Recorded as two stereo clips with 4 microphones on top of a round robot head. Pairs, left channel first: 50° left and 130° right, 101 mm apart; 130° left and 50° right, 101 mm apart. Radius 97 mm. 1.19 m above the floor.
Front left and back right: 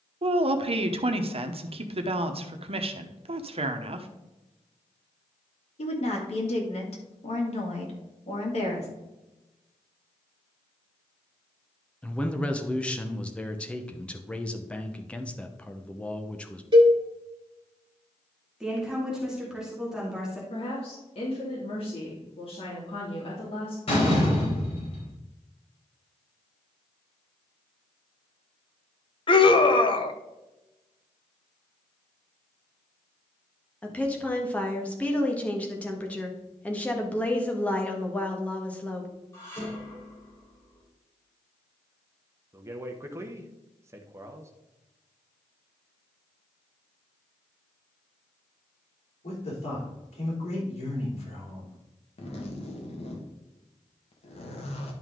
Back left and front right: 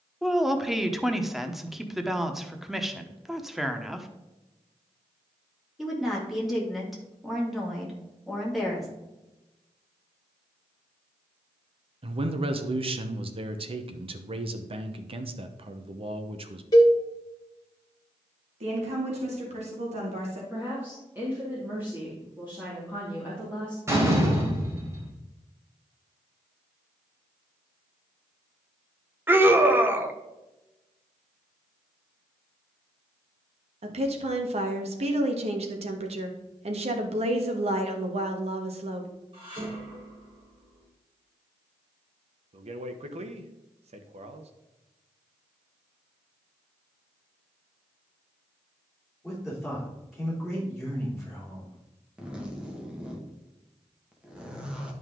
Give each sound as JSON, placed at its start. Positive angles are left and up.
{"t": 0.2, "sound": "a woman speaking", "azimuth_deg": -135, "distance_m": 1.1}
{"t": 5.8, "sound": "a woman speaking", "azimuth_deg": 40, "distance_m": 2.5}
{"t": 12.0, "sound": "a man speaking", "azimuth_deg": -30, "distance_m": 1.1}
{"t": 16.7, "sound": "a cowbell", "azimuth_deg": -175, "distance_m": 1.2}
{"t": 18.6, "sound": "a woman speaking", "azimuth_deg": -45, "distance_m": 2.5}
{"t": 20.5, "sound": "a woman speaking", "azimuth_deg": 25, "distance_m": 2.5}
{"t": 23.9, "sound": "a door slam", "azimuth_deg": 15, "distance_m": 4.5}
{"t": 29.3, "sound": "a scream", "azimuth_deg": 20, "distance_m": 1.3}
{"t": 33.8, "sound": "a woman speaking", "azimuth_deg": -30, "distance_m": 1.5}
{"t": 39.3, "sound": "dishes clattering", "azimuth_deg": -10, "distance_m": 4.5}
{"t": 42.5, "sound": "a man speaking", "azimuth_deg": -65, "distance_m": 1.1}
{"t": 49.2, "sound": "a man speaking", "azimuth_deg": 40, "distance_m": 4.0}
{"t": 52.2, "sound": "a zipper", "azimuth_deg": 35, "distance_m": 1.7}